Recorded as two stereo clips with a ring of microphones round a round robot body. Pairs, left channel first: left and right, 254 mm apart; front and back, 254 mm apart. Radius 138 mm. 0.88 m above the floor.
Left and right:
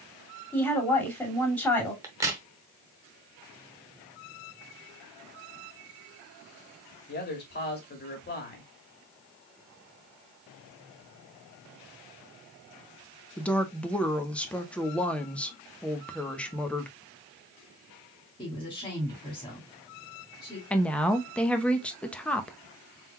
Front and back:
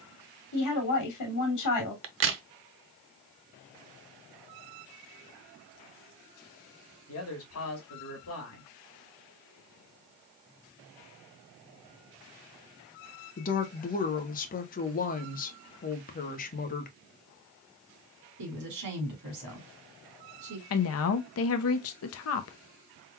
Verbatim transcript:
He had a wife and one child. The others paused for the reply. The dark blur on the spectral lines, old Parrish muttered. He was ashamed of herself. She... And now they have reached the top.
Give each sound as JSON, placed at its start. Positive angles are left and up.
{"t": 0.5, "sound": "a woman speaking", "azimuth_deg": 5, "distance_m": 2.0}
{"t": 2.0, "sound": "a crack", "azimuth_deg": -165, "distance_m": 0.6}
{"t": 7.1, "sound": "a man speaking", "azimuth_deg": 40, "distance_m": 1.9}
{"t": 13.4, "sound": "a woman speaking", "azimuth_deg": 10, "distance_m": 0.8}
{"t": 18.4, "sound": "a woman speaking", "azimuth_deg": 160, "distance_m": 2.0}
{"t": 20.7, "sound": "a woman speaking", "azimuth_deg": 5, "distance_m": 0.8}